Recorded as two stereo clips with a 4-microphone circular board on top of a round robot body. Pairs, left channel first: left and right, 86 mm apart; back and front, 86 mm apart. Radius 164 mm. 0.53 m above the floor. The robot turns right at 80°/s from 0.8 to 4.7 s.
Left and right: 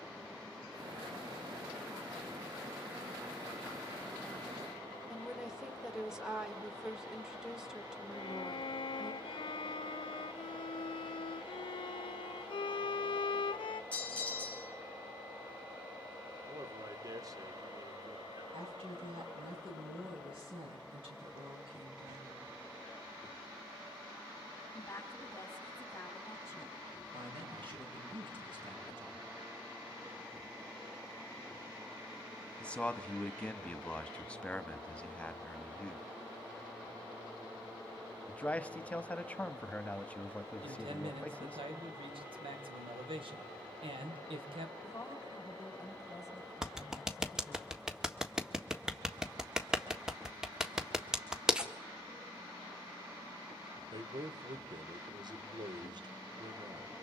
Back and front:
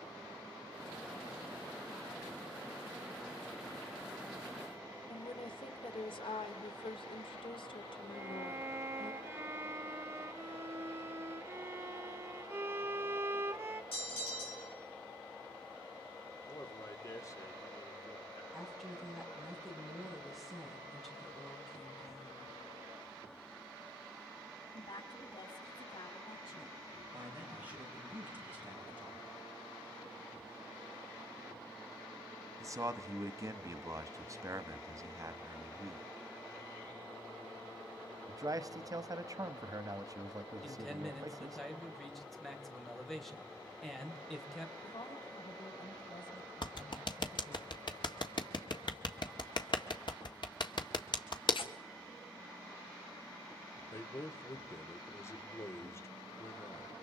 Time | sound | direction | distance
5.1 | a woman speaking | 175° right | 2 m
8.1 | a violin | 65° left | 0.6 m
13.9 | a bell | 165° left | 5 m
16.4 | a man speaking | 130° right | 2.5 m
18.5 | a woman speaking | 90° right | 7.5 m
24.7 | a woman speaking | 155° left | 5 m
27.1 | a man speaking | 70° right | 7.5 m
32.6 | a man speaking | 20° left | 1.5 m
38.3 | a man speaking | 20° left | 1.3 m
40.6 | a man speaking | 95° right | 3 m
44.8 | a woman speaking | 150° left | 7 m
46.6 | a clap | 175° right | 1.8 m
51.5 | tearing paper | 170° right | 1.6 m
53.9 | a man speaking | 125° right | 2.0 m